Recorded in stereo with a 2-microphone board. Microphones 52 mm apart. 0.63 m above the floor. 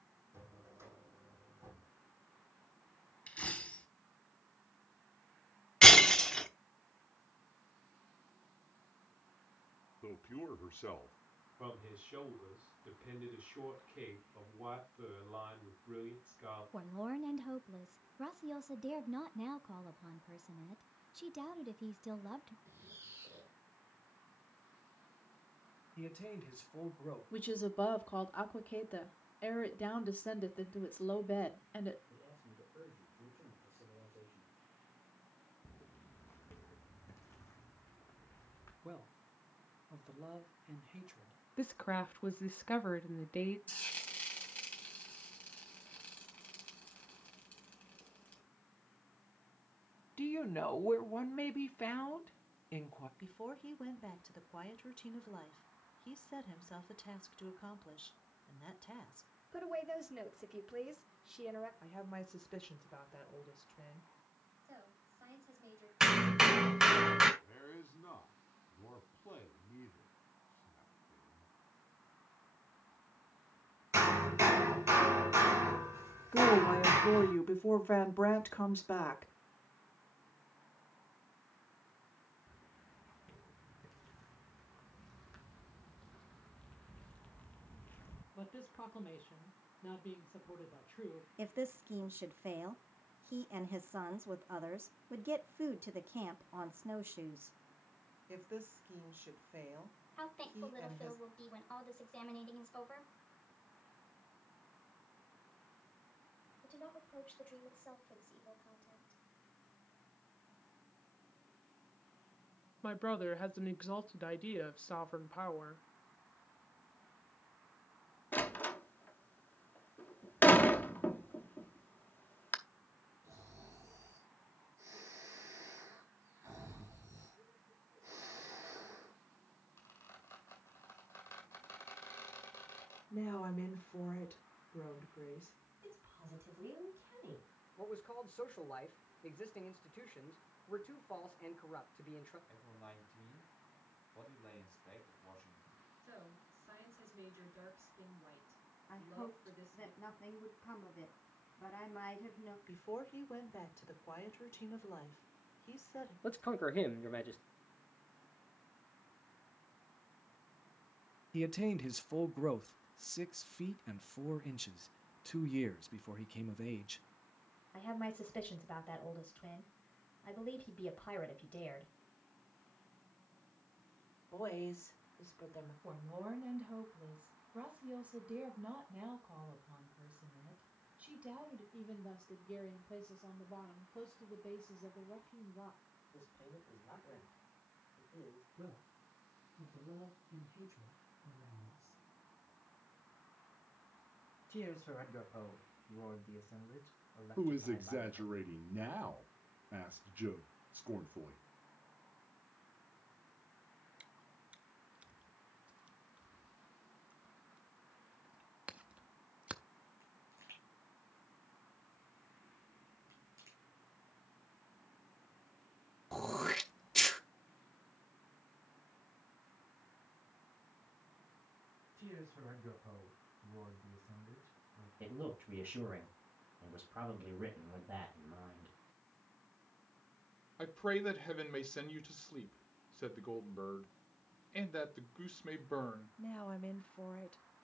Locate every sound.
0.3 s a drawer: 60° right (ahead or behind), 5.5 m
3.3 s a dropped coin: 30° left (ahead or behind), 1.0 m
5.8 s breaking glass: 15° left (ahead or behind), 0.7 m
10.0 s a man speaking: 50° left (ahead or behind), 1.0 m
11.6 s a man speaking: 30° right (ahead or behind), 4 m
16.7 s a woman speaking: 5° right (ahead or behind), 0.6 m
22.6 s a squeak: 60° right (ahead or behind), 6 m
26.0 s a man speaking: 35° left (ahead or behind), 3 m
27.3 s a woman speaking: 30° left (ahead or behind), 1.0 m
32.1 s a man speaking: 55° right (ahead or behind), 6 m
35.6 s footsteps: 30° left (ahead or behind), 1.2 m; by 38.7 s 80° left, 3 m
38.8 s a man speaking: 15° right (ahead or behind), 1.7 m
41.6 s a woman speaking: 35° left (ahead or behind), 0.6 m
43.7 s frying: 35° left (ahead or behind), 2 m
50.2 s a woman speaking: 40° left (ahead or behind), 0.9 m
53.2 s a woman speaking: 20° left (ahead or behind), 1.0 m
59.5 s a woman speaking: 5° right (ahead or behind), 1.6 m
61.8 s a woman speaking: 15° left (ahead or behind), 1.8 m
64.7 s a woman speaking: 70° right (ahead or behind), 4.5 m
66.0 s hammering: 10° right (ahead or behind), 1.7 m
67.4 s a man speaking: 40° left (ahead or behind), 1.8 m
73.9 s hammering: 65° right (ahead or behind), 7.5 m
76.3 s a woman speaking: 45° left (ahead or behind), 1.4 m
82.5 s footsteps: centre (ahead or behind), 3.5 m; by 88.2 s 45° left (ahead or behind), 0.9 m
88.3 s a man speaking: 30° left (ahead or behind), 1.3 m
91.4 s a woman speaking: 50° right (ahead or behind), 0.7 m
98.3 s a woman speaking: 45° right (ahead or behind), 1.4 m
100.2 s a woman speaking: 25° left (ahead or behind), 2 m
106.6 s a woman speaking: 30° left (ahead or behind), 4 m
112.8 s a woman speaking: 25° left (ahead or behind), 0.6 m
118.3 s a door slam: 35° left (ahead or behind), 0.7 m
123.2 s snoring: 75° right (ahead or behind), 6.5 m
129.8 s a squeak: 65° left (ahead or behind), 1.7 m
133.1 s a woman speaking: 50° left (ahead or behind), 1.7 m
135.8 s a woman speaking: 50° right (ahead or behind), 7 m
137.8 s a man speaking: 30° left (ahead or behind), 1.4 m
142.5 s a man speaking: 30° left (ahead or behind), 4 m
146.0 s a woman speaking: 55° right (ahead or behind), 7.5 m
148.9 s a woman speaking: 35° left (ahead or behind), 1.7 m
152.7 s a woman speaking: 60° left (ahead or behind), 1.9 m
156.2 s a man speaking: 30° left (ahead or behind), 0.8 m
161.3 s a man speaking: 10° left (ahead or behind), 0.5 m
167.7 s a woman speaking: 35° left (ahead or behind), 3 m
174.3 s a woman speaking: 70° left (ahead or behind), 2.5 m
175.8 s a woman speaking: 25° right (ahead or behind), 3 m
181.7 s a woman speaking: 25° left (ahead or behind), 1.5 m
186.1 s a man speaking: 55° left (ahead or behind), 4 m
188.6 s a man speaking: 75° right (ahead or behind), 8.5 m
194.5 s a man speaking: 60° left (ahead or behind), 2.5 m
197.4 s a man speaking: 35° right (ahead or behind), 1.0 m
204.0 s chewing: 25° right (ahead or behind), 0.5 m
210.0 s a pop: 80° right, 8 m
216.1 s throat clearing: 5° left (ahead or behind), 0.6 m
222.0 s a man speaking: 65° right (ahead or behind), 4.5 m
225.0 s a man speaking: 40° right (ahead or behind), 3.5 m
230.6 s a man speaking: 20° left (ahead or behind), 1.1 m
236.2 s a woman speaking: 25° left (ahead or behind), 0.7 m